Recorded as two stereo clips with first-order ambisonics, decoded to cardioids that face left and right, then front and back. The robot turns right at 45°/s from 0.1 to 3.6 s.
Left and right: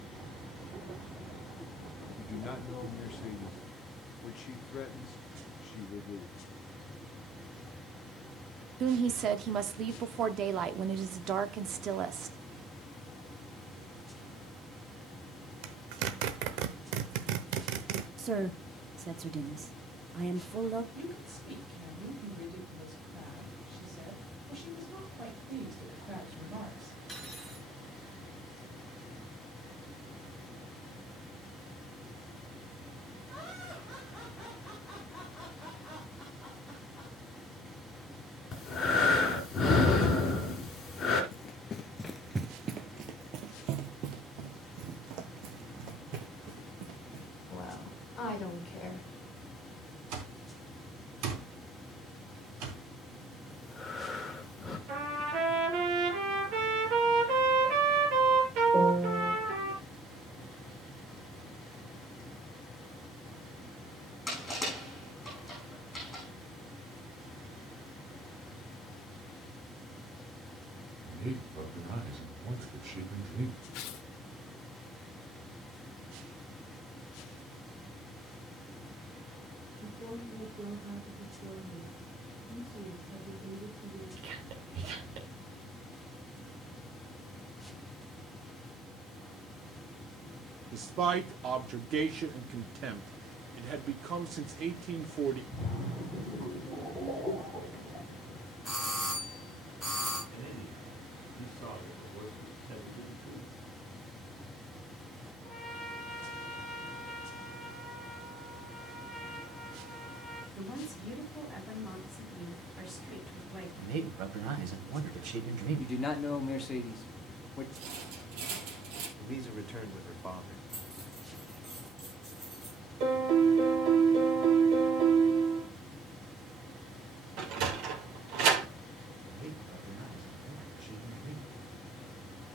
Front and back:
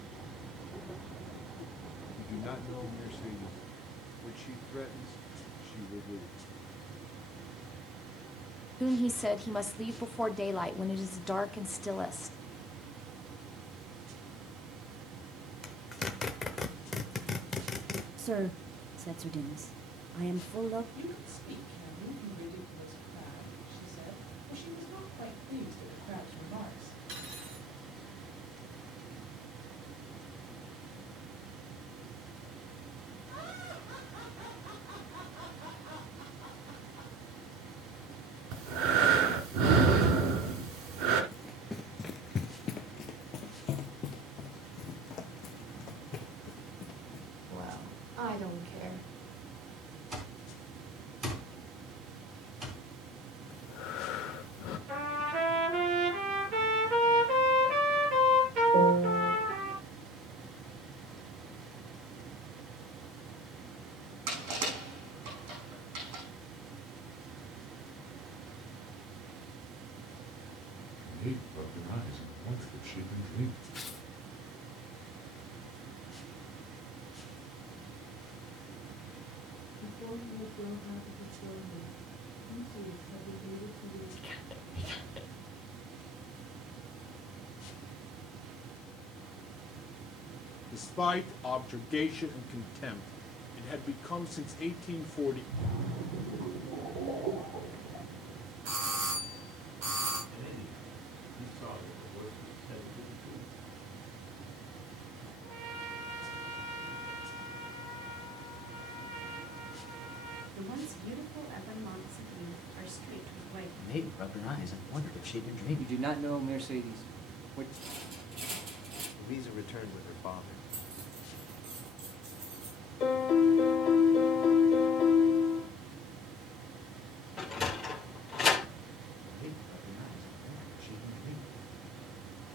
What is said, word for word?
You do not know Mercedes. When she threatens, she will do. Whom he said he must leave before daylight when it is dark and stillest. Sir, said Sir Dimas, I am full of... You can speak, Henry, you ridiculous crab, she said, for she was not quite pleased with the crab's remarks. I don't care. Eight broken eyes and once that she can drink. Despite objurgation and contempt, it had become since eighteen forty The once beautiful ever months of youth are streaked with white. The maiden rubbed her eyes and wondered if she had been dreaming. You do not know Mercedes. What? Louisa returned with her father.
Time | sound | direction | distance
2.2 | a man speaking | 35° left | 0.7 m
8.8 | a woman speaking | 85° right | 0.7 m
15.6 | a zipper | 80° right | 0.9 m
18.2 | a woman speaking | 140° right | 0.8 m
20.9 | a woman speaking | 175° right | 7.5 m
27.1 | cutlery clinking | 175° left | 4.5 m
33.3 | laughter | 175° left | 4.5 m
38.5 | breathing | 155° left | 2.5 m
41.3 | running footsteps | 100° left | 0.6 m
47.5 | a woman speaking | 155° left | 2.5 m
50.1 | an alarm clock | 105° right | 3.5 m
53.5 | breathing | 15° left | 1.4 m
54.9 | a trumpet | 135° right | 4 m
58.7 | a piano | 175° right | 5.5 m
64.3 | crushing | 175° left | 5 m
71.0 | a man speaking | 145° right | 4.5 m
73.7 | tearing paper | 75° left | 1.0 m
79.8 | a woman speaking | 150° right | 5 m
84.2 | whispering | 100° right | 1.9 m
90.7 | a man speaking | 70° right | 0.8 m
95.5 | a splash | straight behind | 4.5 m
98.7 | a doorbell | 170° right | 5.5 m
100.3 | a man speaking | 150° right | 4.5 m
105.4 | a trumpet | straight behind | 5 m
110.5 | a woman speaking | straight behind | 4 m
113.8 | a man speaking | 65° right | 2.5 m
115.8 | a man speaking | 145° left | 1.4 m
117.8 | a rattle | 115° right | 3 m
119.2 | a man speaking | 5° right | 1.7 m
120.7 | keys jangling | 170° right | 6.5 m
123.0 | a piano | 55° right | 3.5 m
127.4 | a sliding door | 90° right | 2.5 m
129.2 | a man speaking | 155° right | 8 m